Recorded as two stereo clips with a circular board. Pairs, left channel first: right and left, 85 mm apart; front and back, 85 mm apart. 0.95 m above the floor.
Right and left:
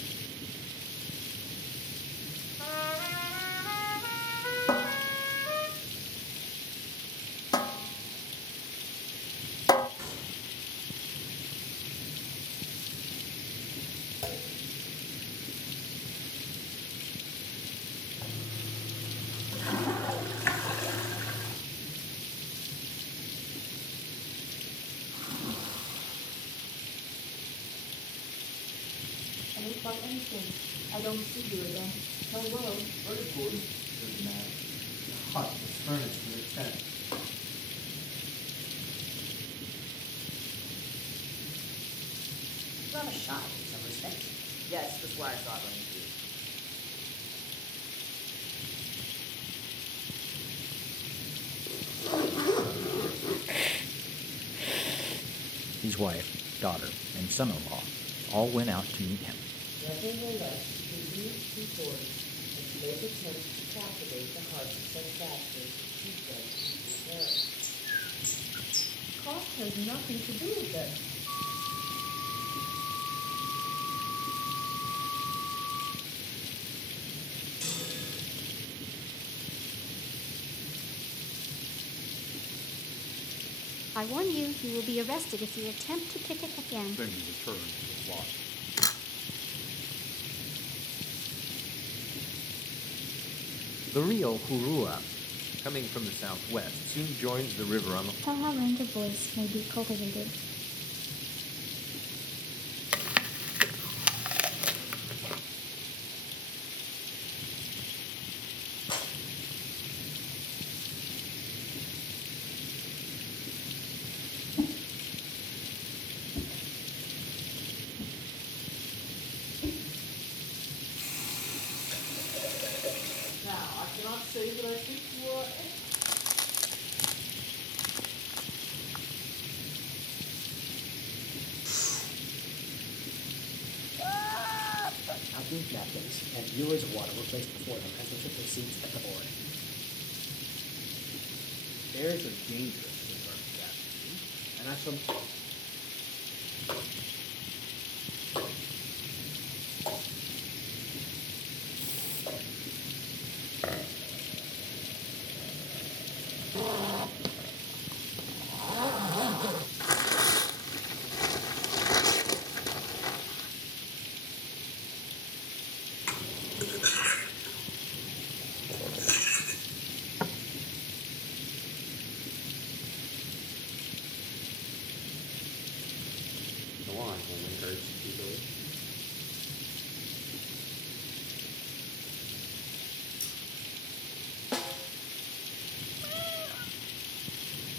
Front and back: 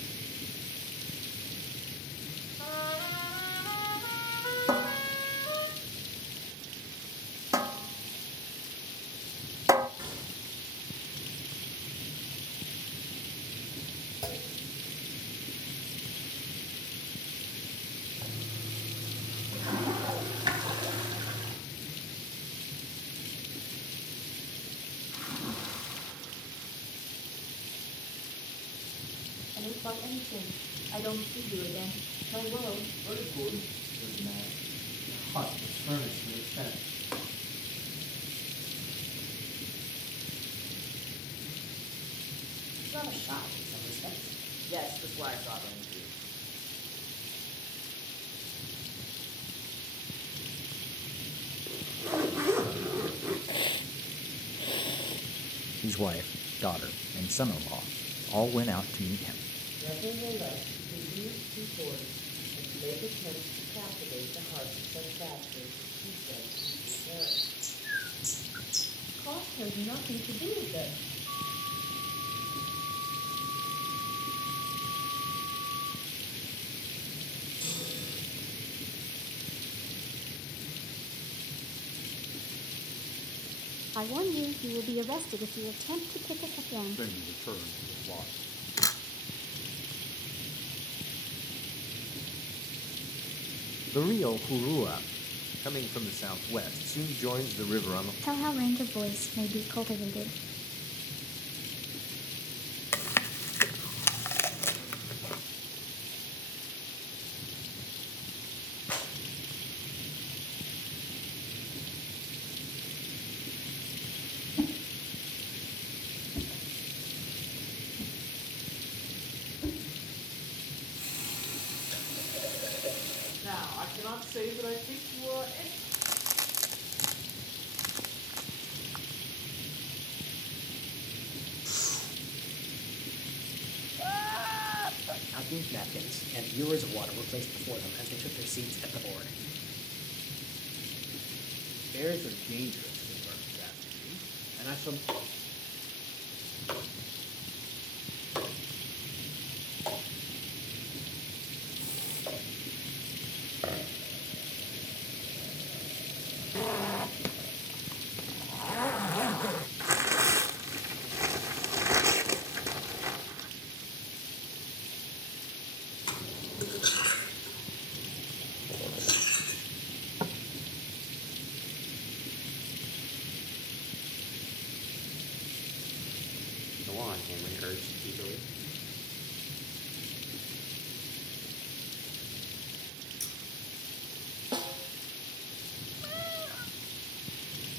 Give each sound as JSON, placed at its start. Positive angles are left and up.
{"t": 2.6, "sound": "a trumpet", "azimuth_deg": -35, "distance_m": 3.0}
{"t": 4.7, "sound": "a cupboard door", "azimuth_deg": -130, "distance_m": 0.9}
{"t": 10.0, "sound": "a gunshot", "azimuth_deg": 150, "distance_m": 7.0}
{"t": 14.2, "sound": "a clunk", "azimuth_deg": 40, "distance_m": 1.1}
{"t": 18.2, "sound": "a toilet flushing", "azimuth_deg": -150, "distance_m": 3.0}
{"t": 25.1, "sound": "a splash", "azimuth_deg": 85, "distance_m": 2.5}
{"t": 29.6, "sound": "a woman speaking", "azimuth_deg": -70, "distance_m": 6.5}
{"t": 33.0, "sound": "a man speaking", "azimuth_deg": -155, "distance_m": 7.0}
{"t": 35.1, "sound": "a man speaking", "azimuth_deg": -155, "distance_m": 7.5}
{"t": 37.1, "sound": "tapping", "azimuth_deg": -85, "distance_m": 3.0}
{"t": 42.9, "sound": "a man speaking", "azimuth_deg": 175, "distance_m": 5.0}
{"t": 44.7, "sound": "a man speaking", "azimuth_deg": 155, "distance_m": 2.5}
{"t": 51.7, "sound": "a zipper", "azimuth_deg": -120, "distance_m": 2.5}
{"t": 53.5, "sound": "a hiss", "azimuth_deg": 5, "distance_m": 0.5}
{"t": 55.8, "sound": "a man speaking", "azimuth_deg": 40, "distance_m": 0.7}
{"t": 59.8, "sound": "a woman speaking", "azimuth_deg": 135, "distance_m": 5.0}
{"t": 66.5, "sound": "a bird", "azimuth_deg": -95, "distance_m": 0.8}
{"t": 69.2, "sound": "a woman speaking", "azimuth_deg": -35, "distance_m": 4.5}
{"t": 71.3, "sound": "a flute", "azimuth_deg": 170, "distance_m": 1.4}
{"t": 77.6, "sound": "a chime", "azimuth_deg": -5, "distance_m": 5.5}
{"t": 84.0, "sound": "a woman speaking", "azimuth_deg": 180, "distance_m": 0.9}
{"t": 87.0, "sound": "a man speaking", "azimuth_deg": -30, "distance_m": 1.2}
{"t": 88.8, "sound": "a camera shutter", "azimuth_deg": -45, "distance_m": 0.7}
{"t": 93.9, "sound": "a man speaking", "azimuth_deg": -25, "distance_m": 0.9}
{"t": 98.2, "sound": "a woman speaking", "azimuth_deg": 85, "distance_m": 1.3}
{"t": 102.9, "sound": "chewing", "azimuth_deg": 30, "distance_m": 0.7}
{"t": 108.9, "sound": "a clap", "azimuth_deg": -75, "distance_m": 4.5}
{"t": 114.6, "sound": "a whoosh", "azimuth_deg": -70, "distance_m": 2.0}
{"t": 121.0, "sound": "a running tap", "azimuth_deg": -175, "distance_m": 6.0}
{"t": 123.4, "sound": "a woman speaking", "azimuth_deg": -105, "distance_m": 3.5}
{"t": 125.8, "sound": "a crack", "azimuth_deg": -130, "distance_m": 0.8}
{"t": 131.7, "sound": "breathing", "azimuth_deg": -45, "distance_m": 5.5}
{"t": 134.0, "sound": "crying", "azimuth_deg": -115, "distance_m": 0.9}
{"t": 135.3, "sound": "a man speaking", "azimuth_deg": -85, "distance_m": 2.0}
{"t": 141.9, "sound": "a man speaking", "azimuth_deg": -125, "distance_m": 1.3}
{"t": 145.1, "sound": "chopping", "azimuth_deg": -90, "distance_m": 6.5}
{"t": 151.8, "sound": "a hiss", "azimuth_deg": -95, "distance_m": 2.0}
{"t": 153.6, "sound": "a dropped coin", "azimuth_deg": -155, "distance_m": 1.7}
{"t": 156.6, "sound": "a zipper", "azimuth_deg": 65, "distance_m": 0.6}
{"t": 159.8, "sound": "tearing paper", "azimuth_deg": -125, "distance_m": 0.9}
{"t": 166.1, "sound": "cutlery clinking", "azimuth_deg": -25, "distance_m": 2.0}
{"t": 170.2, "sound": "knocking", "azimuth_deg": 175, "distance_m": 0.7}
{"t": 176.9, "sound": "a man speaking", "azimuth_deg": 90, "distance_m": 2.5}
{"t": 183.2, "sound": "scissors", "azimuth_deg": -85, "distance_m": 4.5}
{"t": 184.5, "sound": "a snare drum", "azimuth_deg": 175, "distance_m": 0.8}
{"t": 186.0, "sound": "a cat meowing", "azimuth_deg": 125, "distance_m": 1.0}